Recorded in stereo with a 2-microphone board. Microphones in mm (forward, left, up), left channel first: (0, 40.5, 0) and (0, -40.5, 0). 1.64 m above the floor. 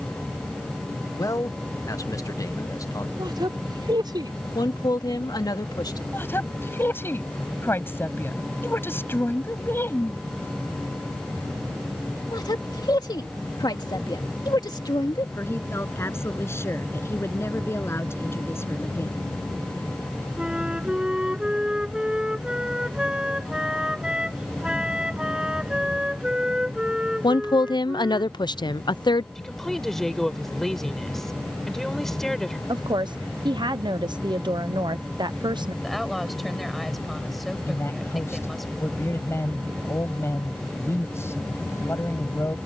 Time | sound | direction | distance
1.2 | a man speaking | 45° left (ahead or behind) | ?
3.2 | a woman speaking | 65° right (ahead or behind) | ?
4.5 | a woman speaking | 60° left (ahead or behind) | ?
6.1 | a woman speaking | 25° left (ahead or behind) | ?
12.3 | a woman speaking | 60° left (ahead or behind) | ?
15.3 | a woman speaking | 30° left (ahead or behind) | ?
20.4 | a flute | 10° right (ahead or behind) | ?
27.2 | a woman speaking | 65° left (ahead or behind) | ?
29.4 | a woman speaking | 5° left (ahead or behind) | ?
32.7 | a woman speaking | 70° right (ahead or behind) | ?
35.8 | a woman speaking | centre (ahead or behind) | ?
37.7 | a man speaking | 35° left (ahead or behind) | ?